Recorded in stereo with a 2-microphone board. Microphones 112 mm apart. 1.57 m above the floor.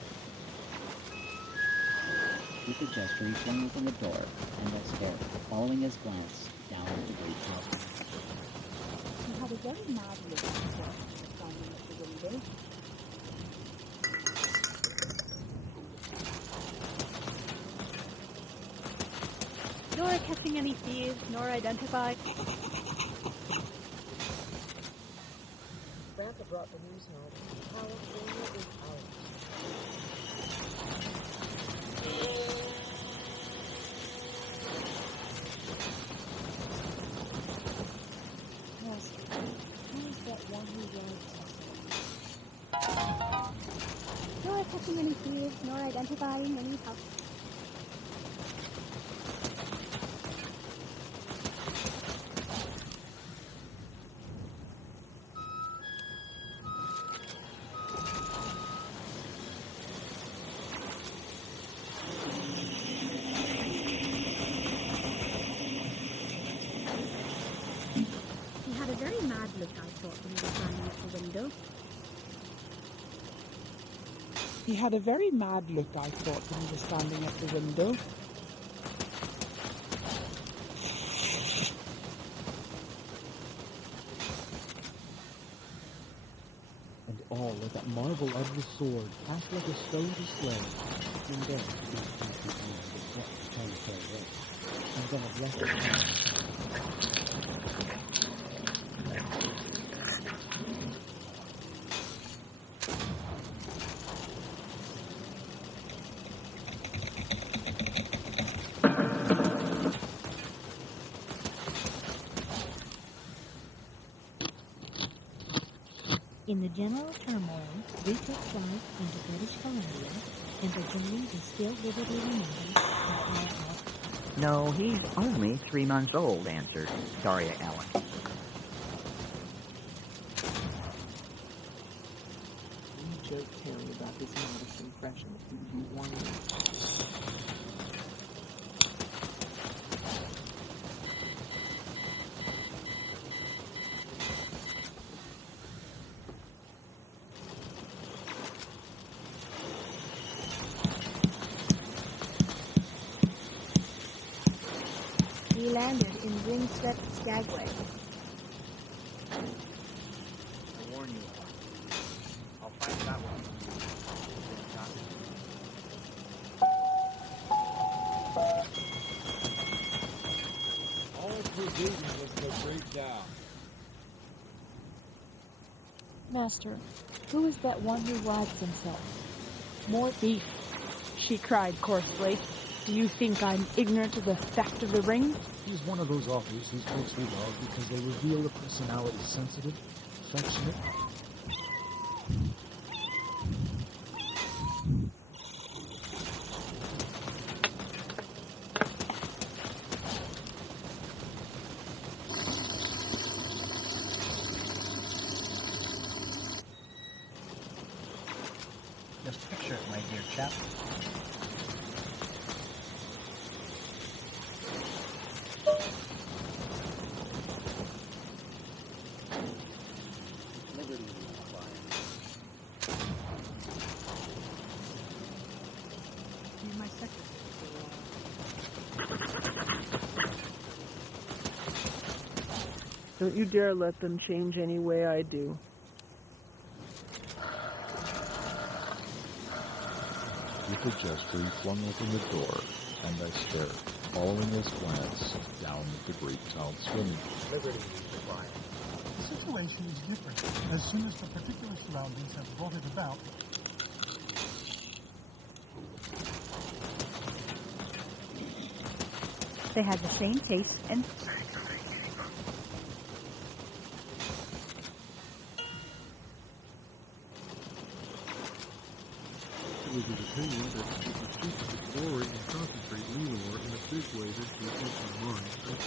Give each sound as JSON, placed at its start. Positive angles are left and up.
{"t": 1.1, "sound": "a flute", "side_deg": -5}
{"t": 2.7, "sound": "a man speaking", "side_deg": -80}
{"t": 7.7, "sound": "crushing", "side_deg": 30}
{"t": 9.3, "sound": "a woman speaking", "side_deg": -45}
{"t": 14.0, "sound": "breaking glass", "side_deg": -30}
{"t": 20.0, "sound": "a woman speaking", "side_deg": -15}
{"t": 22.2, "sound": "a zipper", "side_deg": 70}
{"t": 26.2, "sound": "a woman speaking", "side_deg": 50}
{"t": 32.0, "sound": "a violin", "side_deg": 60}
{"t": 38.8, "sound": "a woman speaking", "side_deg": 80}
{"t": 42.7, "sound": "a ringtone", "side_deg": -50}
{"t": 44.4, "sound": "a woman speaking", "side_deg": -35}
{"t": 47.2, "sound": "chewing", "side_deg": 75}
{"t": 55.4, "sound": "a flute", "side_deg": 50}
{"t": 62.2, "sound": "a toilet flushing", "side_deg": -85}
{"t": 68.7, "sound": "a woman speaking", "side_deg": 5}
{"t": 74.7, "sound": "a woman speaking", "side_deg": 75}
{"t": 80.8, "sound": "tearing paper", "side_deg": -70}
{"t": 87.1, "sound": "a man speaking", "side_deg": 45}
{"t": 91.3, "sound": "a man speaking", "side_deg": -85}
{"t": 95.5, "sound": "a running tap", "side_deg": -10}
{"t": 100.0, "sound": "a gasp", "side_deg": 25}
{"t": 105.8, "sound": "typing on a keyboard", "side_deg": 70}
{"t": 108.8, "sound": "a cough", "side_deg": 10}
{"t": 114.4, "sound": "scissors", "side_deg": 50}
{"t": 116.5, "sound": "a woman speaking", "side_deg": 75}
{"t": 122.8, "sound": "a clap", "side_deg": 65}
{"t": 124.4, "sound": "a man speaking", "side_deg": -15}
{"t": 127.9, "sound": "dripping", "side_deg": 5}
{"t": 132.9, "sound": "a woman speaking", "side_deg": 60}
{"t": 136.5, "sound": "tape being pulled", "side_deg": 60}
{"t": 141.1, "sound": "an alarm clock", "side_deg": 60}
{"t": 145.0, "sound": "a thud", "side_deg": 20}
{"t": 150.8, "sound": "tapping", "side_deg": -75}
{"t": 155.5, "sound": "a woman speaking", "side_deg": -30}
{"t": 160.8, "sound": "a man speaking", "side_deg": 20}
{"t": 166.6, "sound": "a piano", "side_deg": 45}
{"t": 168.7, "sound": "a violin", "side_deg": 90}
{"t": 171.2, "sound": "a man speaking", "side_deg": -85}
{"t": 176.3, "sound": "a woman speaking", "side_deg": 50}
{"t": 180.2, "sound": "a woman speaking", "side_deg": 10}
{"t": 185.7, "sound": "a man speaking", "side_deg": -40}
{"t": 190.8, "sound": "a cat meowing", "side_deg": -80}
{"t": 195.3, "sound": "a buzzer", "side_deg": -75}
{"t": 197.6, "sound": "chopping", "side_deg": -10}
{"t": 199.1, "sound": "chopping", "side_deg": 75}
{"t": 202.3, "sound": "boiling", "side_deg": 45}
{"t": 206.7, "sound": "a squeak", "side_deg": 45}
{"t": 209.2, "sound": "a man speaking", "side_deg": -5}
{"t": 215.7, "sound": "dishes clattering", "side_deg": -15}
{"t": 220.6, "sound": "a man speaking", "side_deg": -20}
{"t": 226.6, "sound": "a woman speaking", "side_deg": 30}
{"t": 229.0, "sound": "a zipper", "side_deg": 15}
{"t": 233.2, "sound": "a woman speaking", "side_deg": -15}
{"t": 237.4, "sound": "a blender", "side_deg": 40}
{"t": 240.7, "sound": "a man speaking", "side_deg": 50}
{"t": 247.3, "sound": "a man speaking", "side_deg": -35}
{"t": 249.2, "sound": "a man speaking", "side_deg": -40}
{"t": 253.4, "sound": "a crack", "side_deg": 65}
{"t": 258.2, "sound": "a drawer", "side_deg": 80}
{"t": 259.8, "sound": "a woman speaking", "side_deg": -20}
{"t": 261.2, "sound": "whispering", "side_deg": -30}
{"t": 265.6, "sound": "a guitar", "side_deg": 65}
{"t": 269.8, "sound": "a man speaking", "side_deg": 15}